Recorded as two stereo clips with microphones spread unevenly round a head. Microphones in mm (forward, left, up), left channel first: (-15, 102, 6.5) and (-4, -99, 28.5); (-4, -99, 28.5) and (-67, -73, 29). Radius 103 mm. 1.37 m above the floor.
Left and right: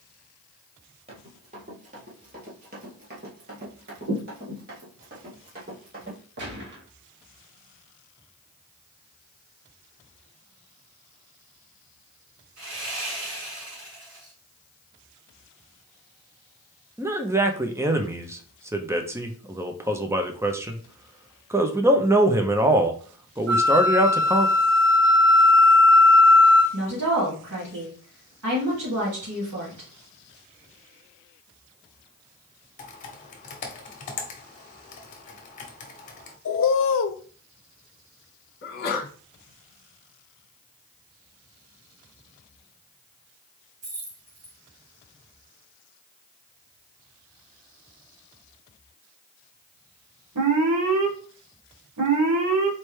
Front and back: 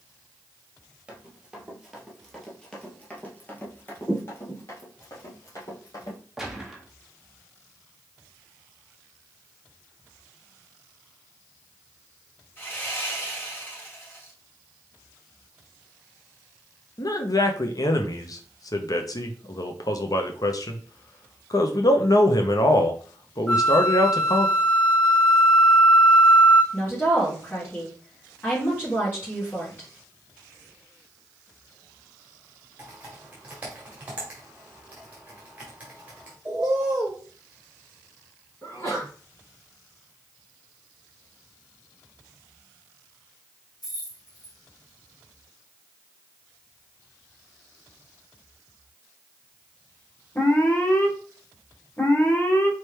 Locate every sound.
1.1 s running footsteps: 130° right, 2 m; by 6.2 s 45° right, 3 m
6.4 s a gunshot: 115° right, 1.5 m
12.6 s sawing: 80° right, 2.5 m
17.0 s a man speaking: 5° right, 0.7 m
23.5 s a flute: 120° right, 1.9 m
26.7 s a woman speaking: 80° right, 2.5 m
32.8 s typing on a keyboard: 100° left, 1.0 m
36.5 s a bird: 80° left, 0.6 m
38.6 s a sneeze: 45° left, 1.4 m
43.8 s keys jangling: 45° right, 2.5 m
50.4 s an alarm: 85° right, 1.3 m